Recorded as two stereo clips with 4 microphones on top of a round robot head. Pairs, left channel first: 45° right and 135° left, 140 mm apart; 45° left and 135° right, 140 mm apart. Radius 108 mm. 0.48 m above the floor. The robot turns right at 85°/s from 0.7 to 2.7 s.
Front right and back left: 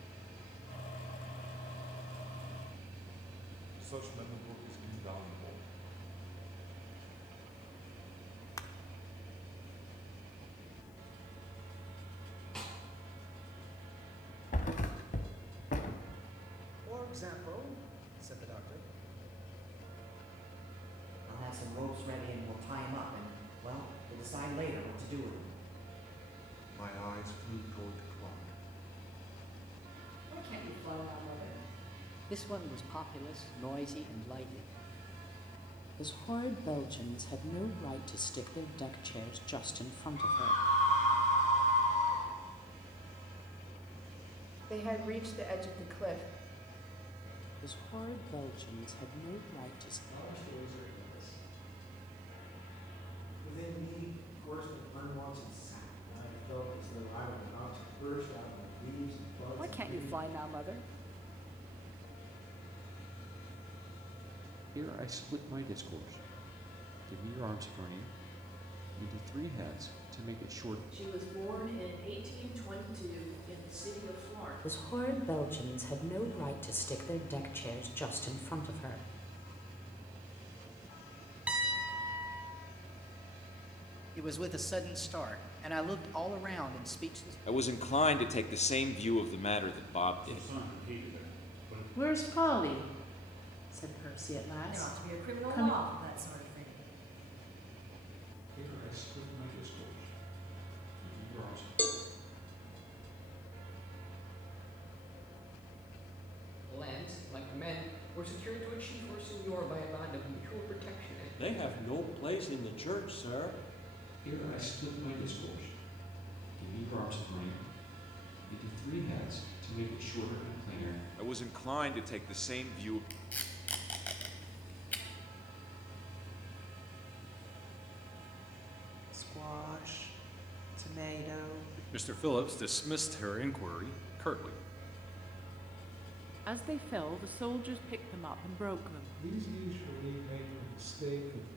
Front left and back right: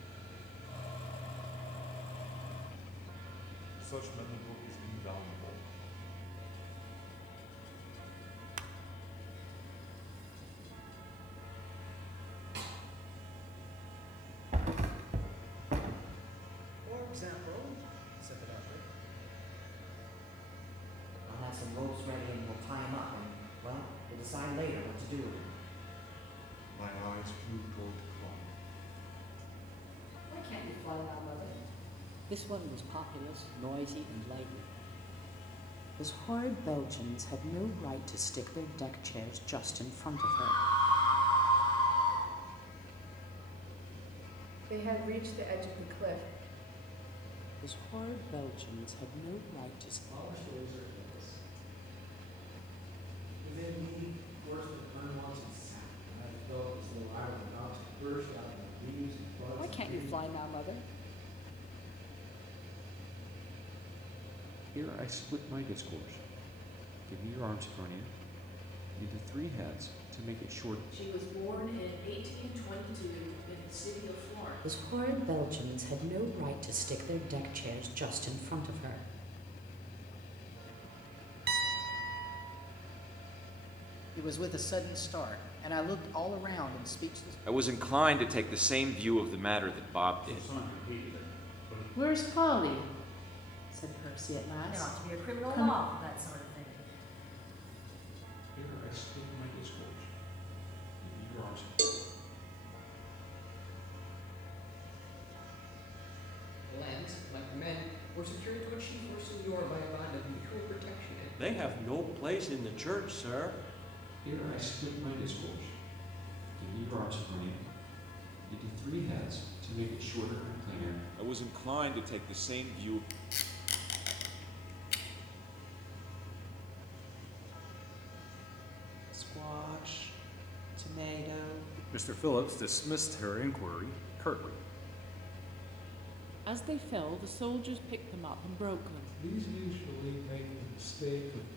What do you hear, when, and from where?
3.8 s a man speaking: 85° left, 2.5 m
8.6 s crushing: 115° right, 0.7 m
12.6 s a snare drum: 135° right, 2.5 m
14.5 s a thud: 85° right, 0.9 m
16.9 s a man speaking: 160° right, 2 m
21.3 s a man speaking: 175° left, 2.5 m
26.8 s a man speaking: 20° left, 2.5 m
30.3 s a man speaking: 80° left, 7 m
32.3 s a man speaking: 130° right, 1.2 m
36.0 s a woman speaking: 10° right, 1.1 m
40.2 s a scream: 10° right, 2.5 m
44.7 s a woman speaking: 140° right, 2 m
47.6 s a woman speaking: straight ahead, 1.0 m
50.1 s a man speaking: 65° right, 5 m
53.4 s a man speaking: 105° right, 8 m
59.6 s a man speaking: 65° left, 0.9 m
64.8 s a man speaking: 175° left, 1.1 m
70.9 s a woman speaking: 50° left, 8.5 m
74.6 s a woman speaking: 120° right, 1.8 m
81.5 s a piano: 145° right, 1.2 m
84.2 s a man speaking: 40° left, 1.1 m
87.5 s a man speaking: 55° right, 0.9 m
90.2 s a man speaking: 105° left, 2 m
92.0 s a woman speaking: 10° left, 1.3 m
94.7 s a woman speaking: 145° left, 3 m
98.6 s a man speaking: 65° left, 6 m
101.8 s a cowbell: 125° right, 1.3 m
106.7 s a man speaking: 30° left, 2 m
111.4 s a man speaking: 50° right, 1.6 m
114.2 s a man speaking: 80° right, 5.5 m
121.2 s a man speaking: 130° right, 0.8 m
123.1 s tape being pulled: 35° left, 1.0 m
129.1 s a woman speaking: 160° right, 1.4 m
131.9 s a man speaking: 40° left, 0.9 m
136.5 s a woman speaking: 150° right, 0.8 m
139.2 s a man speaking: 95° left, 2.5 m